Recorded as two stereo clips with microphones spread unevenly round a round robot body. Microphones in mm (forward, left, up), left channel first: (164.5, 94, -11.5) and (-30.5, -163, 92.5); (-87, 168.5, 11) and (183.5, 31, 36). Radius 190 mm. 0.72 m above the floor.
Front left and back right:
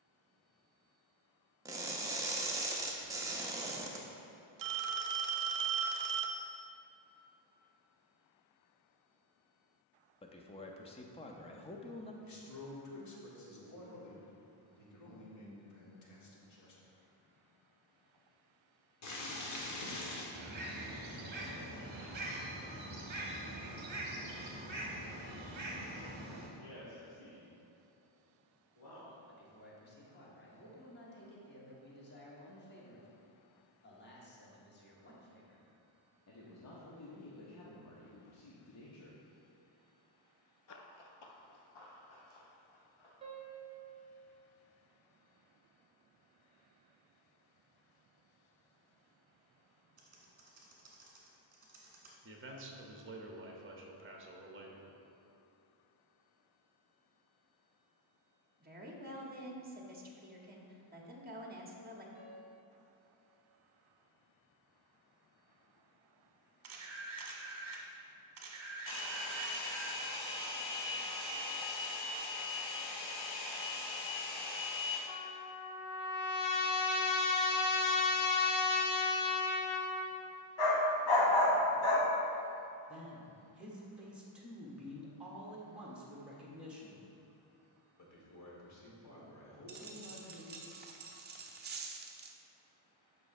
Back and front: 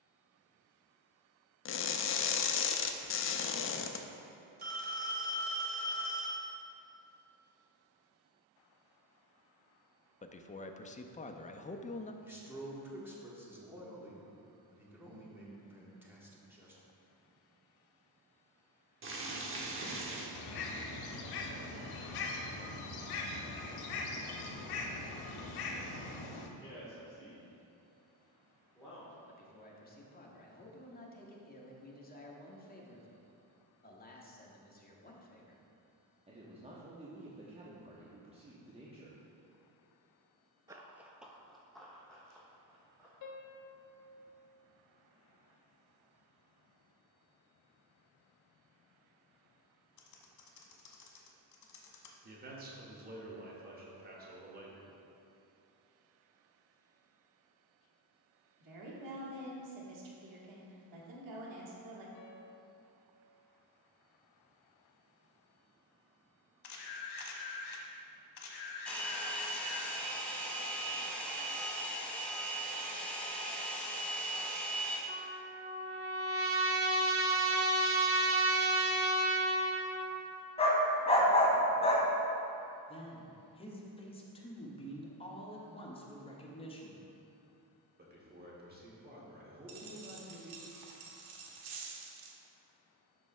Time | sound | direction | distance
1.6 | crushing | 135° left | 0.5 m
4.6 | a phone ringing | 90° right | 0.7 m
10.2 | a man speaking | 100° left | 0.6 m
12.2 | a man speaking | 60° left | 1.9 m
19.0 | boiling | 25° left | 1.6 m
20.4 | a bird | 170° left | 0.8 m
26.6 | a man speaking | 75° left | 2.5 m
29.3 | a man speaking | 95° left | 1.5 m
36.3 | a man speaking | 45° left | 1.1 m
40.7 | running footsteps | 25° left | 0.7 m
43.2 | a piano | 150° left | 0.9 m
50.0 | typing on a keyboard | 160° left | 1.2 m
52.2 | a man speaking | 70° right | 1.2 m
58.6 | a woman speaking | 60° right | 1.5 m
62.1 | a piano | 160° left | 1.1 m
66.6 | a camera shutter | 170° right | 0.7 m
68.9 | a hair dryer | 65° left | 1.8 m
75.1 | a trumpet | 25° left | 0.9 m
80.6 | a dog barking | 80° left | 1.7 m
82.9 | a man speaking | 115° left | 1.2 m
88.0 | a man speaking | 35° left | 2.5 m
89.7 | a dropped coin | 65° right | 0.8 m